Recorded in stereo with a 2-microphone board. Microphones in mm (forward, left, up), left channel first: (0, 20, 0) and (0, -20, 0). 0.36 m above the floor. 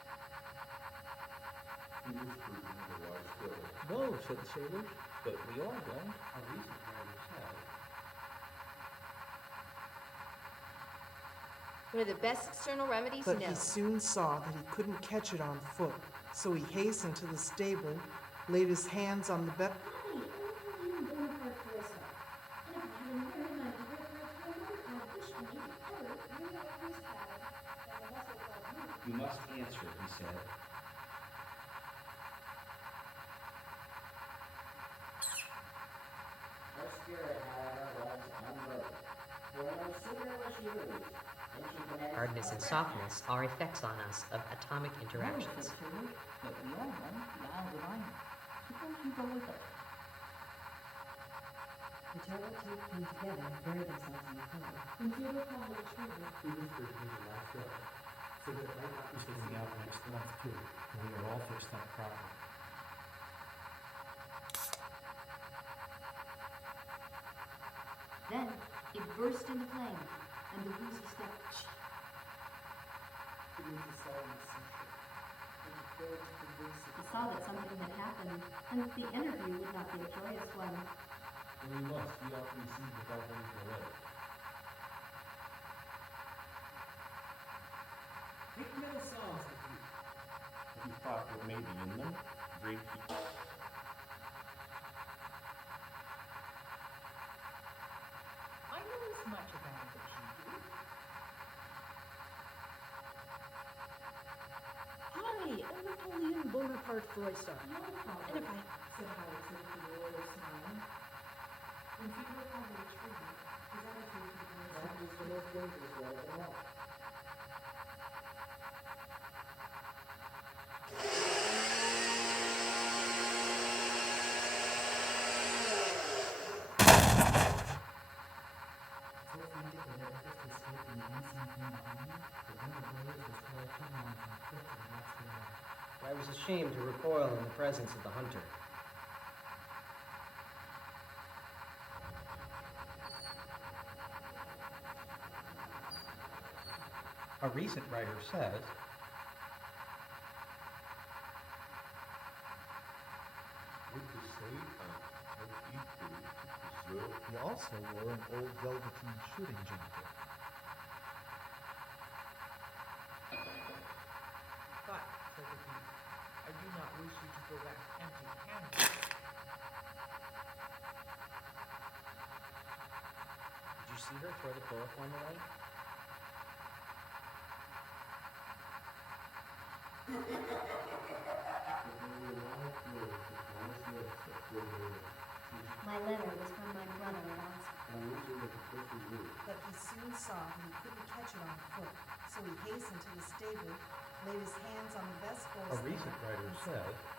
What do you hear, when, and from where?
2.0 s a man speaking: 80° left, 7 m
3.8 s a man speaking: 15° left (ahead or behind), 1.1 m
6.3 s a man speaking: 45° left (ahead or behind), 2.5 m
11.9 s a woman speaking: 20° left (ahead or behind), 1.0 m
13.3 s a woman speaking: 15° right (ahead or behind), 0.8 m
19.8 s a woman speaking: 5° right (ahead or behind), 6 m
26.3 s a woman speaking: 10° left (ahead or behind), 10 m
29.0 s a man speaking: 25° left (ahead or behind), 7 m
35.2 s a bird: 40° right (ahead or behind), 1.1 m
36.8 s a man speaking: 40° left (ahead or behind), 4 m
42.2 s a man speaking: 25° right (ahead or behind), 1.3 m
45.1 s a man speaking: 55° left (ahead or behind), 2 m
52.1 s a woman speaking: 5° right (ahead or behind), 2 m
55.0 s a woman speaking: centre (ahead or behind), 5.5 m
56.4 s a man speaking: 75° left (ahead or behind), 4.5 m
59.1 s a man speaking: 45° right (ahead or behind), 1.8 m
64.5 s a pop: 10° right (ahead or behind), 0.6 m
68.3 s a woman speaking: 20° right (ahead or behind), 3 m
71.5 s whispering: 45° left (ahead or behind), 1.3 m
73.6 s a man speaking: 70° left (ahead or behind), 7 m
77.0 s a woman speaking: 65° left (ahead or behind), 3 m
81.6 s a man speaking: 30° left (ahead or behind), 9 m
88.5 s a man speaking: 80° left, 4.5 m
90.8 s a man speaking: centre (ahead or behind), 2 m
93.1 s a snare drum: 5° right (ahead or behind), 4 m
98.7 s a woman speaking: 45° right (ahead or behind), 1.7 m
105.1 s a woman speaking: 30° left (ahead or behind), 1.0 m
107.6 s a woman speaking: 40° left (ahead or behind), 4.5 m
112.0 s a woman speaking: 55° left (ahead or behind), 3 m
114.7 s a man speaking: 25° left (ahead or behind), 8 m
120.9 s a blender: centre (ahead or behind), 7 m
126.8 s an explosion: 5° right (ahead or behind), 0.5 m
129.3 s a man speaking: 65° right (ahead or behind), 3 m
136.0 s a man speaking: 30° right (ahead or behind), 1.6 m
141.9 s a squeak: 35° right (ahead or behind), 5 m
147.4 s a man speaking: 25° left (ahead or behind), 1.3 m
153.9 s a man speaking: 30° left (ahead or behind), 1.5 m
157.3 s a man speaking: 30° right (ahead or behind), 1.0 m
163.3 s a bell: 50° left (ahead or behind), 2.0 m
164.9 s a woman speaking: 35° right (ahead or behind), 1.8 m
168.7 s crumpling: 35° right (ahead or behind), 0.9 m
173.8 s a man speaking: 15° left (ahead or behind), 1.1 m
180.1 s laughter: centre (ahead or behind), 7.5 m
181.8 s a man speaking: 25° right (ahead or behind), 8 m
185.8 s a woman speaking: 5° left (ahead or behind), 1.7 m
187.9 s a man speaking: 35° left (ahead or behind), 8.5 m
189.5 s a woman speaking: centre (ahead or behind), 2.5 m
195.7 s a man speaking: 30° right (ahead or behind), 1.1 m